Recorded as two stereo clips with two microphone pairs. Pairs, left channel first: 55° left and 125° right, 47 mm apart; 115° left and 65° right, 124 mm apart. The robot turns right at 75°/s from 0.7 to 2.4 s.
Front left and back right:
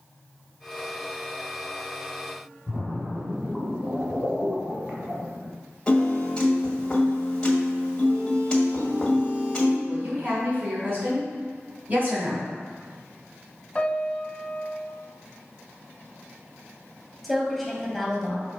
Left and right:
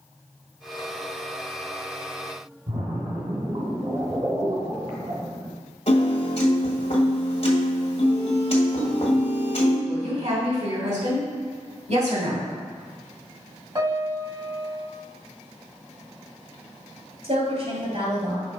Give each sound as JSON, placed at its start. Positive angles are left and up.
{"t": 2.7, "sound": "a splash", "azimuth_deg": -65, "distance_m": 2.0}
{"t": 5.9, "sound": "a piano", "azimuth_deg": 125, "distance_m": 1.6}
{"t": 9.9, "sound": "a woman speaking", "azimuth_deg": -75, "distance_m": 2.5}
{"t": 13.8, "sound": "a piano", "azimuth_deg": -15, "distance_m": 0.8}
{"t": 17.2, "sound": "a woman speaking", "azimuth_deg": -40, "distance_m": 2.0}